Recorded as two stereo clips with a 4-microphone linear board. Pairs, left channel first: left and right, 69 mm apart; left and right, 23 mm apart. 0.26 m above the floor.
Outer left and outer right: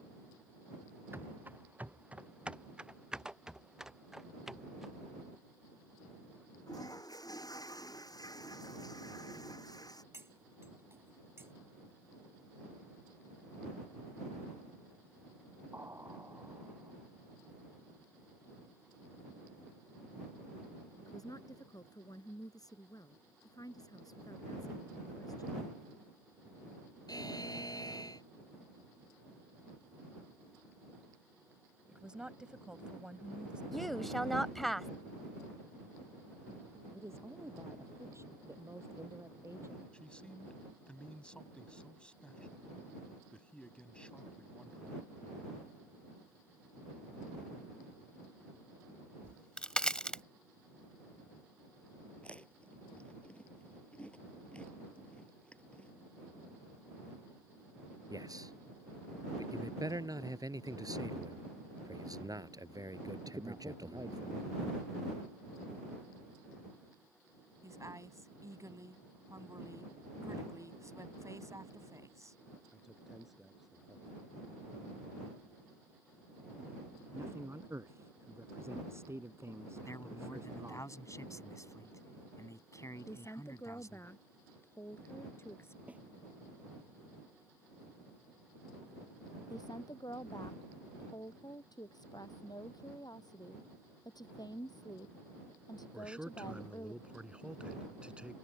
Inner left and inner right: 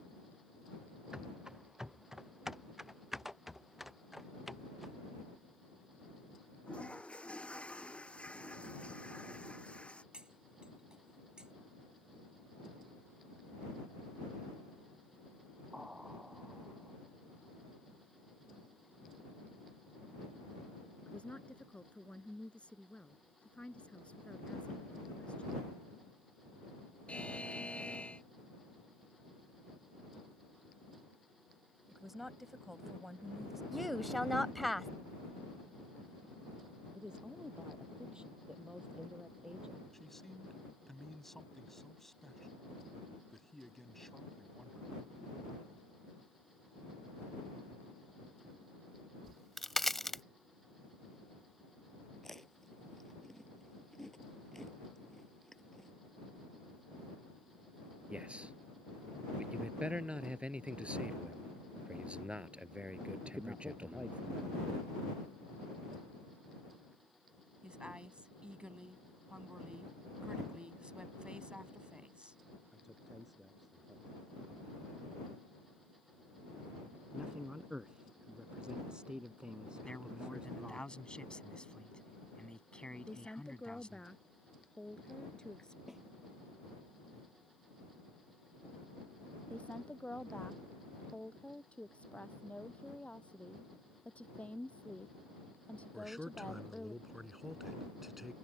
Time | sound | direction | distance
1.1 | running footsteps | 35° right (ahead or behind) | ?
6.7 | a toilet flushing | 65° left (ahead or behind) | ?
10.1 | cutlery clinking | 40° right (ahead or behind) | ?
15.7 | an explosion | 45° right (ahead or behind) | ?
21.0 | a woman speaking | 65° left (ahead or behind) | ?
27.1 | a buzzer | 75° left (ahead or behind) | ?
31.9 | a woman speaking | 15° right (ahead or behind) | ?
33.7 | a woman speaking | centre (ahead or behind) | ?
36.9 | a woman speaking | 40° right (ahead or behind) | ?
39.9 | a man speaking | 15° left (ahead or behind) | ?
49.2 | a crack | 15° left (ahead or behind) | ?
52.2 | chewing | 15° left (ahead or behind) | ?
58.1 | a man speaking | 65° right (ahead or behind) | ?
63.3 | a man speaking | 65° right (ahead or behind) | ?
67.6 | a woman speaking | 55° right (ahead or behind) | ?
72.7 | a man speaking | 5° right (ahead or behind) | ?
77.1 | a man speaking | 45° right (ahead or behind) | ?
79.8 | a man speaking | 50° left (ahead or behind) | ?
83.1 | a woman speaking | 40° left (ahead or behind) | ?
85.9 | a snare drum | 20° right (ahead or behind) | ?
89.5 | a woman speaking | 75° left (ahead or behind) | ?
95.9 | a man speaking | 15° right (ahead or behind) | ?